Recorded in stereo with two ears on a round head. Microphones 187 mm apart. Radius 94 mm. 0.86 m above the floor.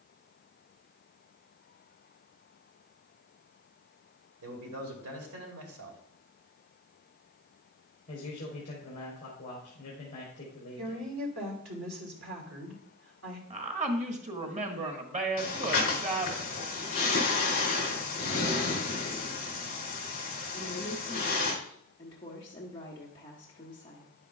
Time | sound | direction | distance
4.4 | a man speaking | 80° right | 3 m
8.1 | a man speaking | 35° left (ahead or behind) | 2.5 m
10.8 | a woman speaking | 75° right (ahead or behind) | 3 m
13.5 | a woman speaking | 35° right (ahead or behind) | 1.4 m
15.4 | breathing | 50° left (ahead or behind) | 3.5 m
20.5 | a woman speaking | 25° left (ahead or behind) | 1.2 m